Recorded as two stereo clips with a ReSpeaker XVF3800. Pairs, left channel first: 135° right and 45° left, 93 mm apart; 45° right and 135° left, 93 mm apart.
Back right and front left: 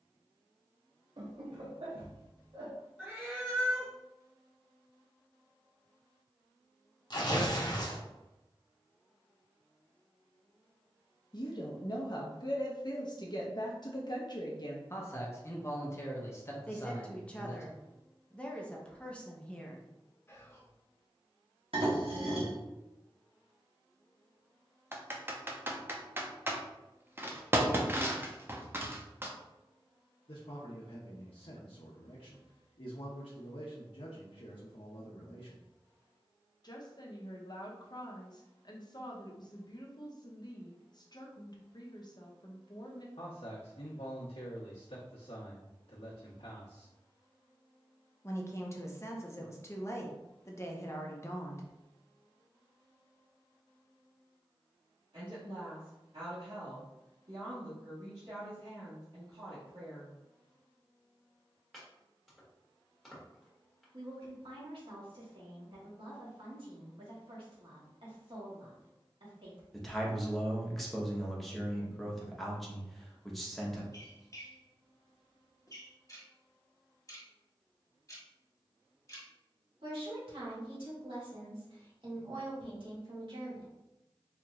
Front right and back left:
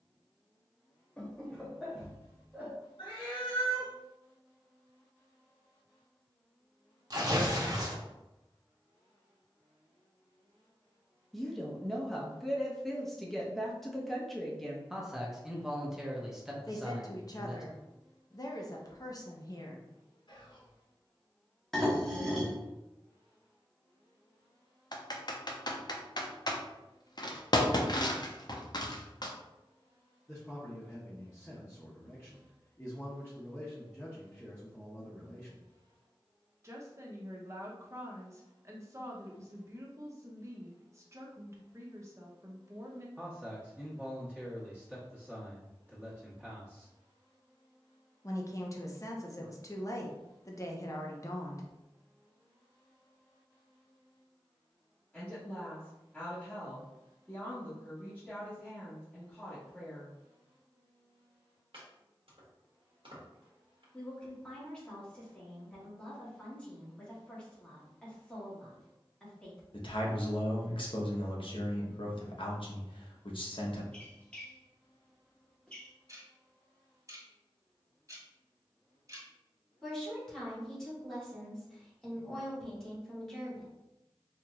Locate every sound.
1.2 s laughter: 35° left, 0.5 m; by 2.7 s 45° left, 1.5 m
3.0 s a cat meowing: 25° right, 1.9 m
7.1 s tearing paper: straight behind, 0.9 m
11.3 s a woman speaking: 135° right, 0.8 m
14.9 s a man speaking: 145° right, 0.8 m
16.6 s a woman speaking: 65° right, 0.7 m
20.3 s whispering: 75° right, 1.0 m
21.7 s dishes clattering: 40° left, 1.2 m
24.9 s typing on a keyboard: 15° right, 0.5 m
30.3 s a man speaking: 125° right, 0.8 m
36.6 s a woman speaking: 170° right, 0.9 m
43.2 s a man speaking: 140° right, 0.9 m
48.2 s a woman speaking: 85° right, 0.7 m
55.1 s a woman speaking: 30° left, 1.8 m
61.7 s chopping: 135° left, 1.3 m
63.9 s a woman speaking: 35° left, 1.7 m
69.7 s a man speaking: 45° right, 1.0 m
73.9 s a squeak: 115° right, 1.2 m
76.1 s ticking: straight behind, 1.3 m
79.8 s a woman speaking: 40° left, 2.0 m